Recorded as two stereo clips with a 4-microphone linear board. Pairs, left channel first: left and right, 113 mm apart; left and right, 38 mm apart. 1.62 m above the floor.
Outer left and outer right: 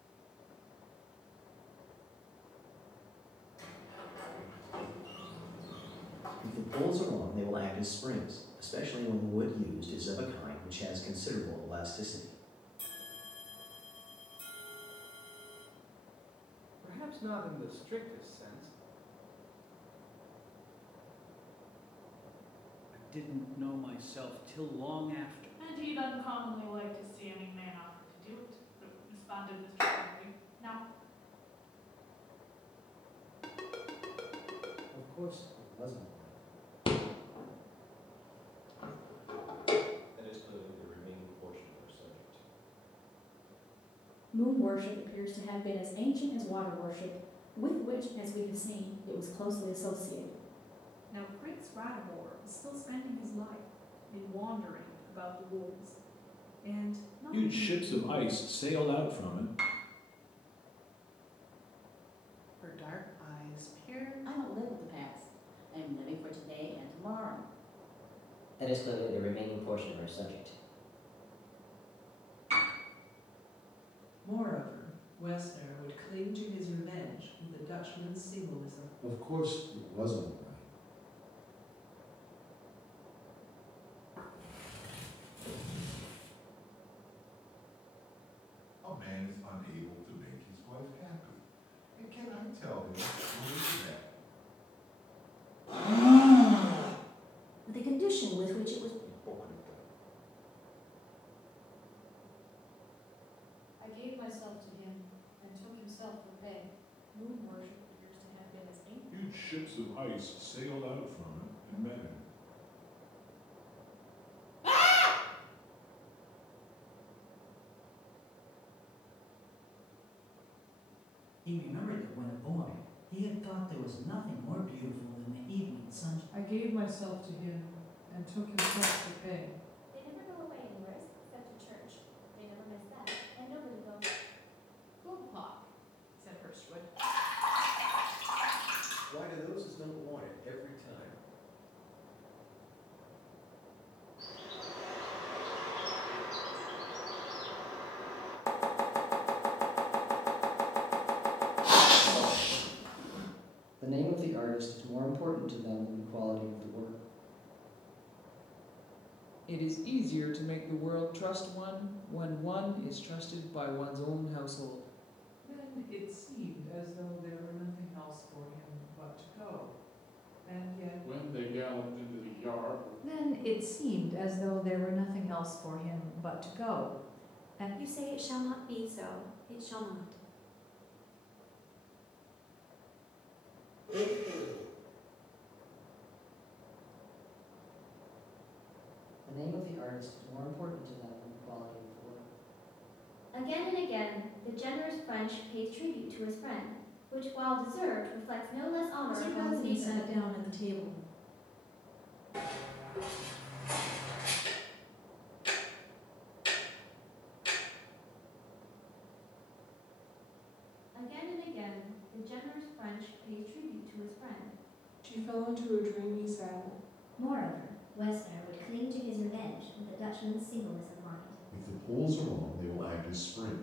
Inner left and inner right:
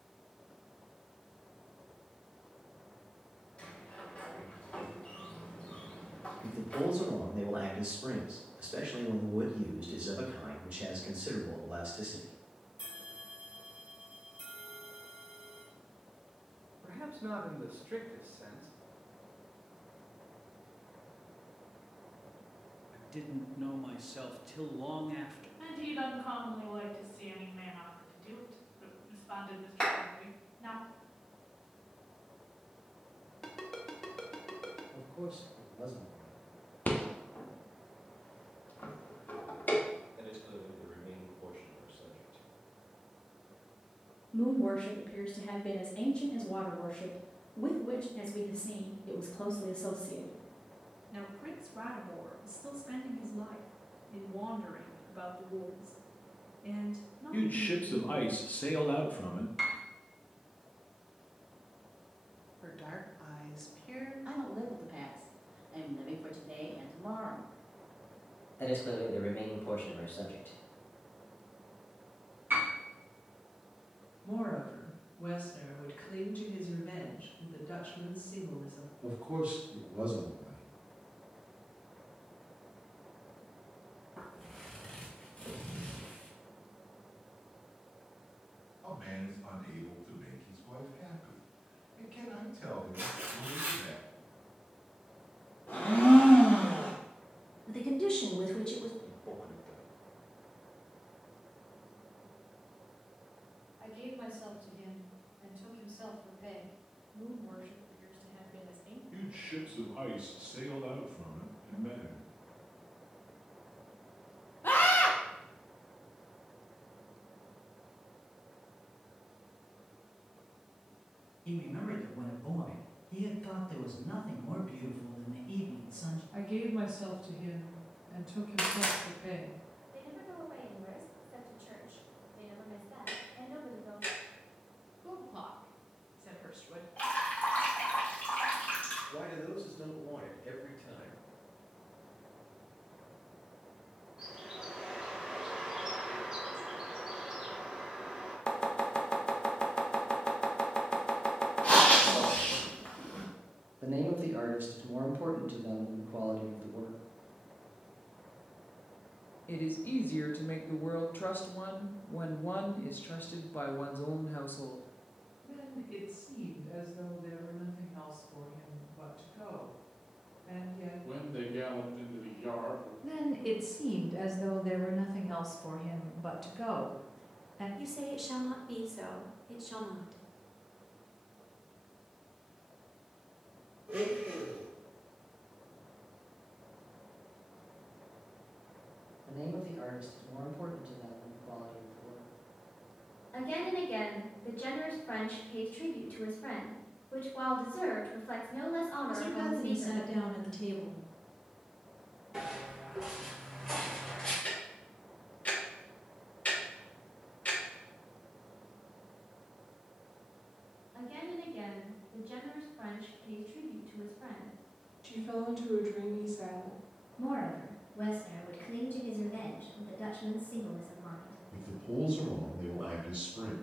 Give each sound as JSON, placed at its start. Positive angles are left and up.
{"t": 3.6, "sound": "a sliding door", "side_deg": 30, "distance_m": 0.8}
{"t": 6.4, "sound": "a man speaking", "side_deg": -50, "distance_m": 1.6}
{"t": 12.8, "sound": "a bell", "side_deg": -45, "distance_m": 1.4}
{"t": 16.8, "sound": "a man speaking", "side_deg": -60, "distance_m": 0.9}
{"t": 22.9, "sound": "a man speaking", "side_deg": -10, "distance_m": 0.5}
{"t": 25.6, "sound": "a woman speaking", "side_deg": 5, "distance_m": 2.0}
{"t": 29.8, "sound": "a clap", "side_deg": 25, "distance_m": 1.7}
{"t": 33.4, "sound": "a ringtone", "side_deg": 5, "distance_m": 0.6}
{"t": 34.9, "sound": "a man speaking", "side_deg": -20, "distance_m": 1.3}
{"t": 36.9, "sound": "a rattle", "side_deg": 50, "distance_m": 0.6}
{"t": 40.2, "sound": "a man speaking", "side_deg": -75, "distance_m": 1.8}
{"t": 44.3, "sound": "a woman speaking", "side_deg": 35, "distance_m": 0.7}
{"t": 51.1, "sound": "a woman speaking", "side_deg": -30, "distance_m": 0.7}
{"t": 57.3, "sound": "a man speaking", "side_deg": 55, "distance_m": 0.6}
{"t": 59.6, "sound": "a piano", "side_deg": -5, "distance_m": 0.7}
{"t": 62.6, "sound": "a woman speaking", "side_deg": 10, "distance_m": 0.8}
{"t": 64.2, "sound": "a woman speaking", "side_deg": -50, "distance_m": 1.4}
{"t": 68.6, "sound": "a man speaking", "side_deg": 85, "distance_m": 1.3}
{"t": 72.5, "sound": "a piano", "side_deg": -70, "distance_m": 1.7}
{"t": 74.2, "sound": "a woman speaking", "side_deg": 55, "distance_m": 1.5}
{"t": 79.0, "sound": "a man speaking", "side_deg": -40, "distance_m": 0.9}
{"t": 84.2, "sound": "footsteps", "side_deg": -10, "distance_m": 1.9}
{"t": 88.8, "sound": "a man speaking", "side_deg": -15, "distance_m": 2.0}
{"t": 92.9, "sound": "tearing paper", "side_deg": -80, "distance_m": 0.9}
{"t": 95.7, "sound": "a blender", "side_deg": 55, "distance_m": 1.2}
{"t": 97.7, "sound": "a woman speaking", "side_deg": 15, "distance_m": 0.5}
{"t": 99.0, "sound": "a man speaking", "side_deg": 15, "distance_m": 0.5}
{"t": 103.8, "sound": "a woman speaking", "side_deg": -45, "distance_m": 1.7}
{"t": 107.1, "sound": "a woman speaking", "side_deg": -50, "distance_m": 0.9}
{"t": 109.1, "sound": "a man speaking", "side_deg": -30, "distance_m": 1.2}
{"t": 114.6, "sound": "a scream", "side_deg": 85, "distance_m": 0.7}
{"t": 121.5, "sound": "a man speaking", "side_deg": 30, "distance_m": 2.0}
{"t": 126.3, "sound": "a woman speaking", "side_deg": -20, "distance_m": 1.4}
{"t": 128.6, "sound": "tearing paper", "side_deg": 25, "distance_m": 0.7}
{"t": 129.9, "sound": "a woman speaking", "side_deg": -75, "distance_m": 1.6}
{"t": 133.1, "sound": "ticking", "side_deg": 85, "distance_m": 1.1}
{"t": 135.0, "sound": "a woman speaking", "side_deg": -15, "distance_m": 0.7}
{"t": 137.0, "sound": "dripping", "side_deg": 50, "distance_m": 1.5}
{"t": 139.1, "sound": "a man speaking", "side_deg": 30, "distance_m": 0.8}
{"t": 144.2, "sound": "a bird", "side_deg": -30, "distance_m": 1.4}
{"t": 148.5, "sound": "chopping", "side_deg": 25, "distance_m": 0.5}
{"t": 151.6, "sound": "breathing", "side_deg": 45, "distance_m": 1.2}
{"t": 153.8, "sound": "a man speaking", "side_deg": -65, "distance_m": 0.8}
{"t": 159.5, "sound": "a woman speaking", "side_deg": 65, "distance_m": 0.5}
{"t": 165.4, "sound": "a woman speaking", "side_deg": -10, "distance_m": 1.2}
{"t": 171.0, "sound": "a man speaking", "side_deg": 5, "distance_m": 2.0}
{"t": 173.0, "sound": "a woman speaking", "side_deg": 5, "distance_m": 0.6}
{"t": 177.8, "sound": "a woman speaking", "side_deg": -10, "distance_m": 0.9}
{"t": 183.9, "sound": "a blender", "side_deg": -60, "distance_m": 1.4}
{"t": 189.3, "sound": "a man speaking", "side_deg": -30, "distance_m": 1.6}
{"t": 193.3, "sound": "a woman speaking", "side_deg": 60, "distance_m": 1.8}
{"t": 199.1, "sound": "a woman speaking", "side_deg": 15, "distance_m": 1.2}
{"t": 202.3, "sound": "footsteps", "side_deg": -25, "distance_m": 2.0}
{"t": 204.4, "sound": "ticking", "side_deg": 45, "distance_m": 1.2}
{"t": 210.9, "sound": "a woman speaking", "side_deg": -55, "distance_m": 1.7}
{"t": 215.0, "sound": "a woman speaking", "side_deg": 0, "distance_m": 1.2}
{"t": 217.2, "sound": "a woman speaking", "side_deg": 75, "distance_m": 1.7}
{"t": 221.5, "sound": "a man speaking", "side_deg": -35, "distance_m": 2.0}